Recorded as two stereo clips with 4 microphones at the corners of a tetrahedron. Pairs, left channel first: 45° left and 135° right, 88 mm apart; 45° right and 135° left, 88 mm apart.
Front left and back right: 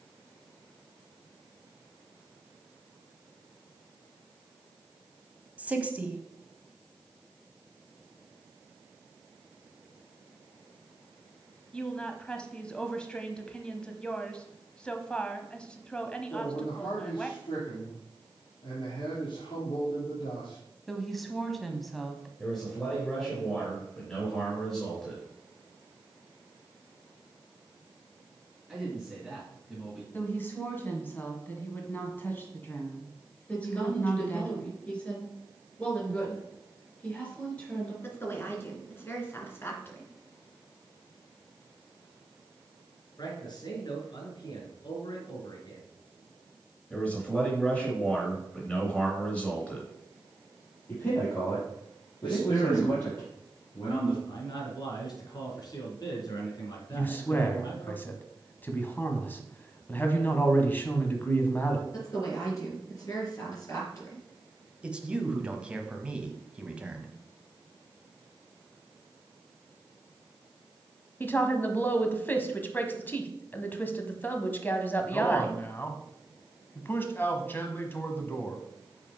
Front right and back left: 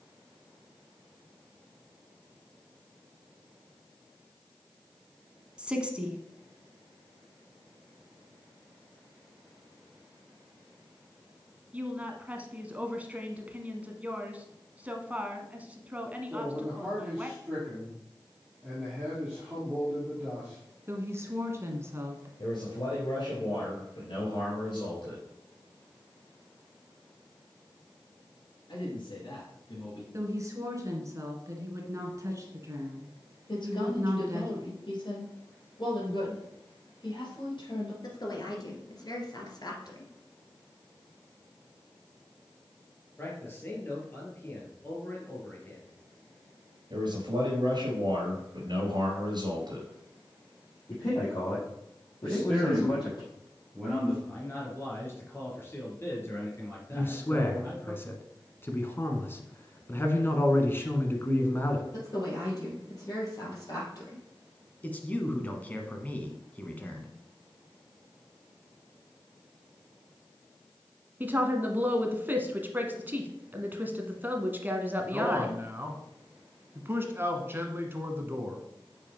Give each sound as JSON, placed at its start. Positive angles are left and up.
{"t": 5.6, "sound": "a woman speaking", "azimuth_deg": -170, "distance_m": 1.0}
{"t": 11.7, "sound": "a woman speaking", "azimuth_deg": 105, "distance_m": 1.0}
{"t": 16.3, "sound": "a man speaking", "azimuth_deg": 55, "distance_m": 3.5}
{"t": 20.9, "sound": "a woman speaking", "azimuth_deg": 135, "distance_m": 1.1}
{"t": 22.4, "sound": "a man speaking", "azimuth_deg": -35, "distance_m": 3.5}
{"t": 28.7, "sound": "a man speaking", "azimuth_deg": -45, "distance_m": 3.0}
{"t": 30.1, "sound": "a woman speaking", "azimuth_deg": 105, "distance_m": 2.0}
{"t": 33.5, "sound": "a woman speaking", "azimuth_deg": -30, "distance_m": 3.5}
{"t": 38.0, "sound": "a woman speaking", "azimuth_deg": -15, "distance_m": 2.5}
{"t": 43.2, "sound": "a man speaking", "azimuth_deg": 15, "distance_m": 3.0}
{"t": 46.9, "sound": "a man speaking", "azimuth_deg": 120, "distance_m": 3.0}
{"t": 50.9, "sound": "a man speaking", "azimuth_deg": -10, "distance_m": 4.0}
{"t": 52.2, "sound": "a man speaking", "azimuth_deg": 40, "distance_m": 3.0}
{"t": 54.3, "sound": "a man speaking", "azimuth_deg": 15, "distance_m": 3.0}
{"t": 56.9, "sound": "a man speaking", "azimuth_deg": -5, "distance_m": 1.4}
{"t": 61.9, "sound": "a woman speaking", "azimuth_deg": 0, "distance_m": 4.0}
{"t": 64.8, "sound": "a man speaking", "azimuth_deg": -80, "distance_m": 1.1}
{"t": 71.2, "sound": "a woman speaking", "azimuth_deg": 95, "distance_m": 1.1}
{"t": 75.1, "sound": "a man speaking", "azimuth_deg": 95, "distance_m": 1.3}